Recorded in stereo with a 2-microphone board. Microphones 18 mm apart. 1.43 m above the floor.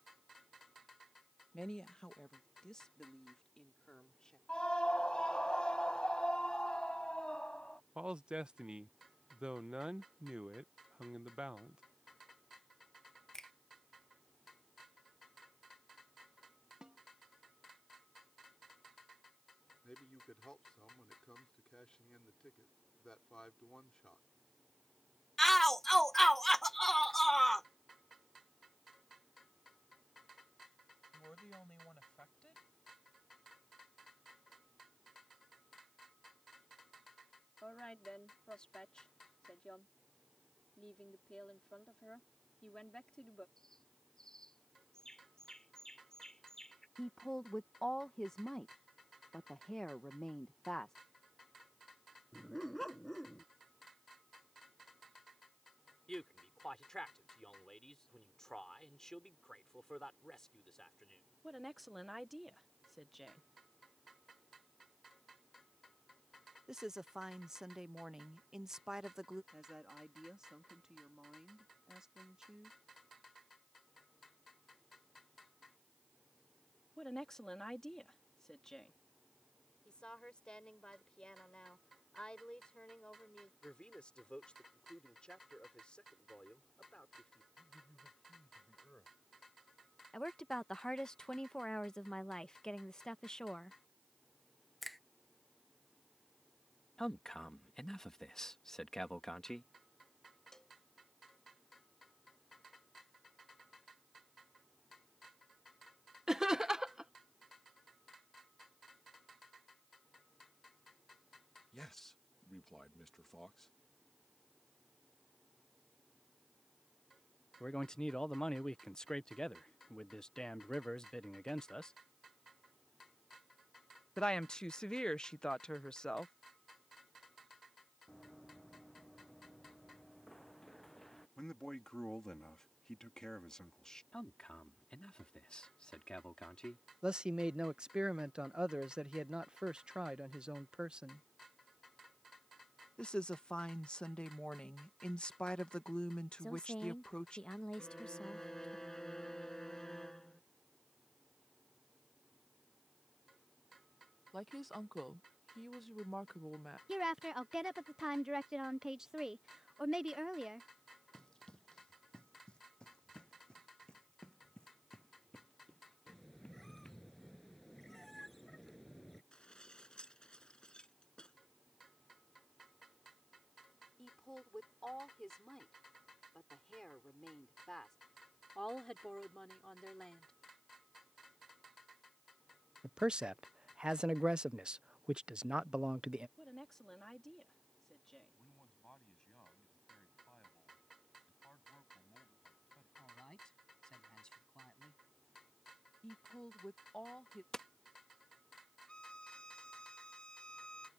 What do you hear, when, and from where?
1.5 s a woman speaking: 50° left (ahead or behind); by 4.4 s 45° left (ahead or behind)
4.5 s a scream: 65° left (ahead or behind)
8.0 s a man speaking: 65° right (ahead or behind)
13.3 s a finger snap: 40° left (ahead or behind)
16.8 s a snare drum: 50° right (ahead or behind)
19.8 s a man speaking: 55° left (ahead or behind)
25.4 s a shout: 15° left (ahead or behind)
31.1 s a woman speaking: 65° left (ahead or behind)
37.6 s a woman speaking: 60° left (ahead or behind)
43.6 s a bird: 40° left (ahead or behind)
47.0 s a woman speaking: 40° left (ahead or behind)
52.3 s a dog barking: 20° left (ahead or behind)
56.1 s a man speaking: 35° left (ahead or behind)
61.4 s a woman speaking: 5° right (ahead or behind)
66.7 s a woman speaking: 35° right (ahead or behind)
69.5 s a woman speaking: 40° right (ahead or behind)
77.0 s a woman speaking: 30° left (ahead or behind)
79.8 s a woman speaking: 60° left (ahead or behind)
83.6 s a man speaking: 85° left
87.6 s a man speaking: 60° left (ahead or behind)
90.1 s a woman speaking: 45° left (ahead or behind)
94.8 s a finger snap: centre (ahead or behind)
97.0 s a man speaking: 30° left (ahead or behind)
100.5 s a cowbell: 30° left (ahead or behind)
106.3 s laughter: 35° right (ahead or behind)
111.7 s a man speaking: 20° left (ahead or behind)
117.6 s a man speaking: 45° left (ahead or behind)
124.2 s a woman speaking: 50° left (ahead or behind)
128.1 s running footsteps: 25° left (ahead or behind); by 131.3 s 20° left (ahead or behind)
131.4 s a man speaking: 35° left (ahead or behind)
134.1 s a man speaking: 70° left (ahead or behind)
137.0 s a man speaking: 60° right (ahead or behind)
143.0 s a woman speaking: 85° left
146.4 s a woman speaking: 70° left (ahead or behind)
147.8 s a violin: 30° left (ahead or behind)
154.3 s a woman speaking: 5° left (ahead or behind)
156.9 s a woman speaking: 35° right (ahead or behind)
161.1 s running footsteps: 55° left (ahead or behind); by 167.0 s 75° left (ahead or behind)
166.1 s a squeak: 20° left (ahead or behind)
169.3 s dishes clattering: 65° left (ahead or behind)
174.0 s a woman speaking: 30° left (ahead or behind)
178.6 s a woman speaking: 35° left (ahead or behind)
182.8 s a man speaking: 60° right (ahead or behind)
186.4 s a woman speaking: 25° left (ahead or behind)
188.3 s a man speaking: 45° left (ahead or behind)
193.0 s a man speaking: 50° left (ahead or behind)
196.0 s a woman speaking: 55° left (ahead or behind)
197.5 s hammering: 50° left (ahead or behind)
198.9 s a violin: 90° left